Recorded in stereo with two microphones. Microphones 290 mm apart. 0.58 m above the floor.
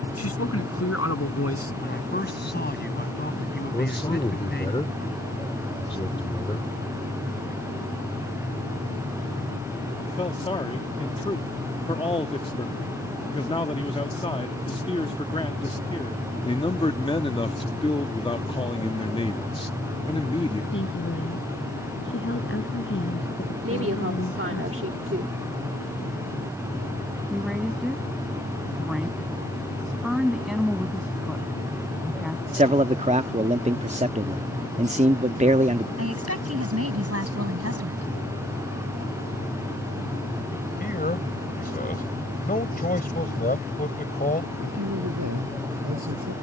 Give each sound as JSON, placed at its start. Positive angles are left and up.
{"t": 0.2, "sound": "a man speaking", "side_deg": 55}
{"t": 1.8, "sound": "a man speaking", "side_deg": 35}
{"t": 3.7, "sound": "a man speaking", "side_deg": 20}
{"t": 10.1, "sound": "a man speaking", "side_deg": 20}
{"t": 16.4, "sound": "a man speaking", "side_deg": 20}
{"t": 20.7, "sound": "a woman speaking", "side_deg": 45}
{"t": 23.6, "sound": "a woman speaking", "side_deg": -45}
{"t": 27.3, "sound": "a woman speaking", "side_deg": 0}
{"t": 32.5, "sound": "a man speaking", "side_deg": -25}
{"t": 36.0, "sound": "a woman speaking", "side_deg": -55}
{"t": 40.8, "sound": "a man speaking", "side_deg": 30}
{"t": 44.6, "sound": "a man speaking", "side_deg": -80}